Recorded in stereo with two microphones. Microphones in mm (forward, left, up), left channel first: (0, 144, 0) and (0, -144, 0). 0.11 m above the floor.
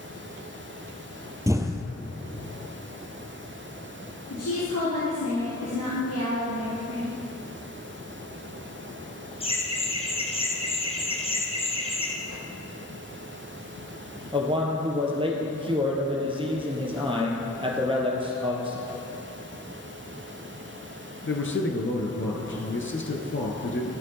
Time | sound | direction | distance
1.5 | an explosion | 10° right (ahead or behind) | 0.9 m
4.3 | a woman speaking | 60° left (ahead or behind) | 3.5 m
9.4 | laughter | 20° left (ahead or behind) | 1.9 m
14.3 | a man speaking | 20° right (ahead or behind) | 2 m
21.2 | a man speaking | 45° left (ahead or behind) | 1.6 m